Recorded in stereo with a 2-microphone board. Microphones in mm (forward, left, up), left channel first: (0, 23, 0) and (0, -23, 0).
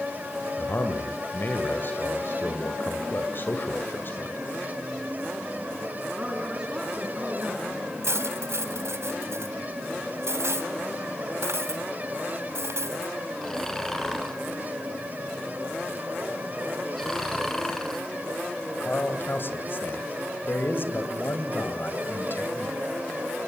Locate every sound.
0.6 s a man speaking: 50° left (ahead or behind), 1.7 m
6.1 s a woman speaking: 15° right (ahead or behind), 4.5 m
8.0 s cutlery clinking: 70° right (ahead or behind), 1.4 m
13.4 s snoring: 10° left (ahead or behind), 1.7 m
18.8 s a man speaking: 50° left (ahead or behind), 2.5 m